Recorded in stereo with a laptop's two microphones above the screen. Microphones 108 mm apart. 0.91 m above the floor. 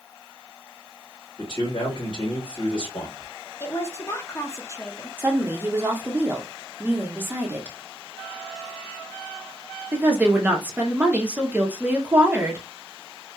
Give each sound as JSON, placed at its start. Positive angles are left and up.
{"t": 1.4, "sound": "a man speaking", "side_deg": 55, "distance_m": 1.7}
{"t": 3.6, "sound": "a woman speaking", "side_deg": 30, "distance_m": 0.9}
{"t": 5.2, "sound": "a woman speaking", "side_deg": -20, "distance_m": 0.7}
{"t": 9.9, "sound": "a woman speaking", "side_deg": -15, "distance_m": 0.8}